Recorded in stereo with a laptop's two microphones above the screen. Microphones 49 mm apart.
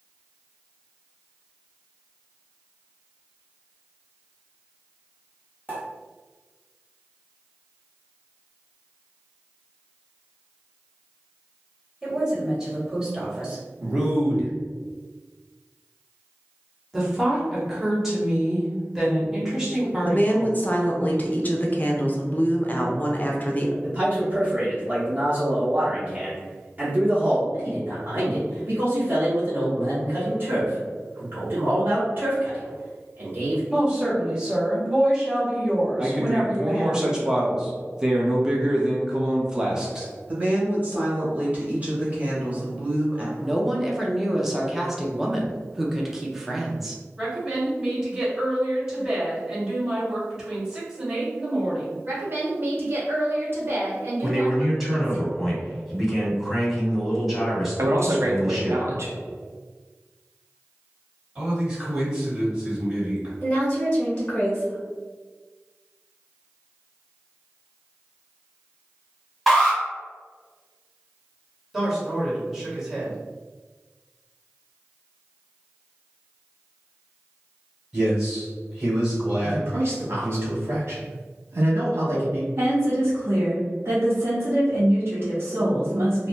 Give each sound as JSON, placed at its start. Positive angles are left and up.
{"t": 5.7, "sound": "a pop", "side_deg": -35, "distance_m": 1.4}
{"t": 12.0, "sound": "a woman speaking", "side_deg": -10, "distance_m": 1.6}
{"t": 13.8, "sound": "a man speaking", "side_deg": -20, "distance_m": 1.5}
{"t": 16.9, "sound": "a woman speaking", "side_deg": -5, "distance_m": 0.9}
{"t": 20.1, "sound": "a woman speaking", "side_deg": 35, "distance_m": 0.6}
{"t": 23.8, "sound": "a man speaking", "side_deg": -35, "distance_m": 0.6}
{"t": 27.5, "sound": "a man speaking", "side_deg": -45, "distance_m": 1.0}
{"t": 33.7, "sound": "a woman speaking", "side_deg": -15, "distance_m": 1.6}
{"t": 36.0, "sound": "a man speaking", "side_deg": -10, "distance_m": 0.9}
{"t": 40.3, "sound": "a woman speaking", "side_deg": -30, "distance_m": 0.9}
{"t": 43.4, "sound": "a woman speaking", "side_deg": -5, "distance_m": 0.6}
{"t": 47.2, "sound": "a woman speaking", "side_deg": -10, "distance_m": 1.7}
{"t": 52.1, "sound": "a woman speaking", "side_deg": -45, "distance_m": 1.2}
{"t": 54.2, "sound": "a man speaking", "side_deg": -5, "distance_m": 1.6}
{"t": 57.8, "sound": "a man speaking", "side_deg": -65, "distance_m": 0.6}
{"t": 61.4, "sound": "a man speaking", "side_deg": -5, "distance_m": 1.7}
{"t": 63.4, "sound": "a woman speaking", "side_deg": 20, "distance_m": 0.6}
{"t": 69.5, "sound": "an alarm", "side_deg": -5, "distance_m": 1.5}
{"t": 71.7, "sound": "a man speaking", "side_deg": -5, "distance_m": 1.7}
{"t": 77.9, "sound": "a man speaking", "side_deg": -15, "distance_m": 1.0}
{"t": 79.4, "sound": "a man speaking", "side_deg": -60, "distance_m": 1.1}
{"t": 82.6, "sound": "a woman speaking", "side_deg": -50, "distance_m": 1.0}